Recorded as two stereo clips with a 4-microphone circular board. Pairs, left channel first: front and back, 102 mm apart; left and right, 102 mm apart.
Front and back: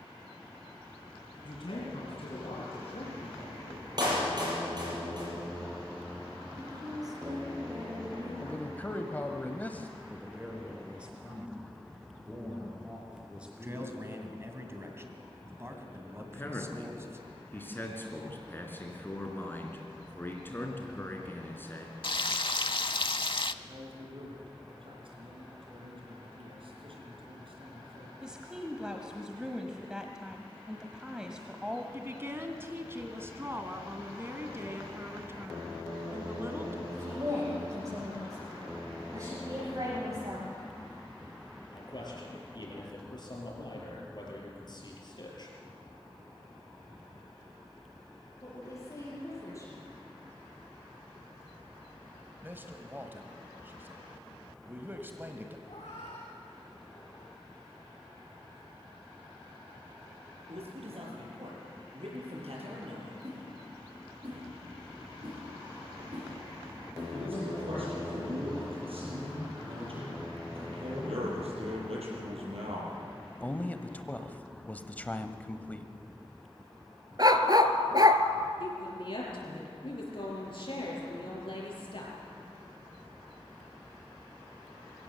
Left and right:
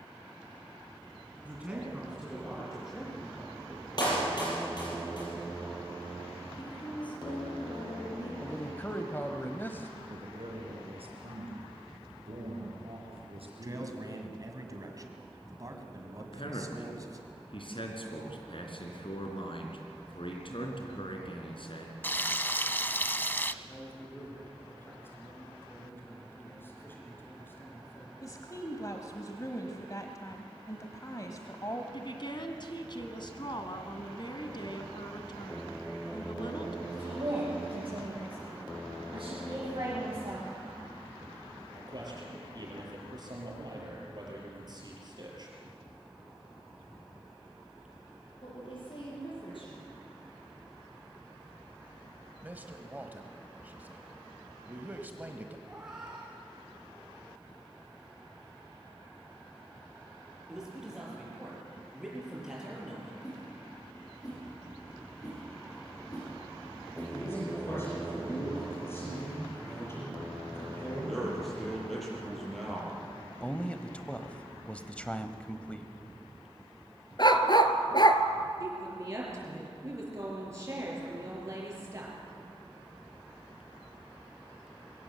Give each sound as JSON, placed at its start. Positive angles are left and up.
{"t": 1.4, "sound": "a man speaking", "azimuth_deg": -15, "distance_m": 2.5}
{"t": 4.0, "sound": "a clap", "azimuth_deg": 135, "distance_m": 6.0}
{"t": 6.6, "sound": "a woman speaking", "azimuth_deg": 130, "distance_m": 5.5}
{"t": 8.4, "sound": "a man speaking", "azimuth_deg": 50, "distance_m": 1.0}
{"t": 10.1, "sound": "a man speaking", "azimuth_deg": -100, "distance_m": 4.0}
{"t": 13.6, "sound": "a man speaking", "azimuth_deg": -125, "distance_m": 2.0}
{"t": 16.2, "sound": "a man speaking", "azimuth_deg": 65, "distance_m": 3.0}
{"t": 22.0, "sound": "frying", "azimuth_deg": 25, "distance_m": 0.5}
{"t": 23.6, "sound": "a man speaking", "azimuth_deg": 160, "distance_m": 4.5}
{"t": 28.2, "sound": "a woman speaking", "azimuth_deg": 105, "distance_m": 1.2}
{"t": 31.9, "sound": "a woman speaking", "azimuth_deg": 120, "distance_m": 1.8}
{"t": 36.9, "sound": "a woman speaking", "azimuth_deg": -135, "distance_m": 7.0}
{"t": 41.7, "sound": "a man speaking", "azimuth_deg": -45, "distance_m": 5.0}
{"t": 48.4, "sound": "a woman speaking", "azimuth_deg": 60, "distance_m": 7.5}
{"t": 52.4, "sound": "a man speaking", "azimuth_deg": -140, "distance_m": 1.2}
{"t": 55.7, "sound": "a cat meowing", "azimuth_deg": -10, "distance_m": 5.0}
{"t": 60.5, "sound": "a man speaking", "azimuth_deg": -175, "distance_m": 6.5}
{"t": 63.2, "sound": "a whoosh", "azimuth_deg": 145, "distance_m": 8.0}
{"t": 67.1, "sound": "a man speaking", "azimuth_deg": 155, "distance_m": 8.0}
{"t": 71.0, "sound": "a man speaking", "azimuth_deg": 180, "distance_m": 6.5}
{"t": 73.4, "sound": "a man speaking", "azimuth_deg": 40, "distance_m": 1.0}
{"t": 77.2, "sound": "a dog barking", "azimuth_deg": 135, "distance_m": 1.0}
{"t": 78.6, "sound": "a woman speaking", "azimuth_deg": -30, "distance_m": 6.0}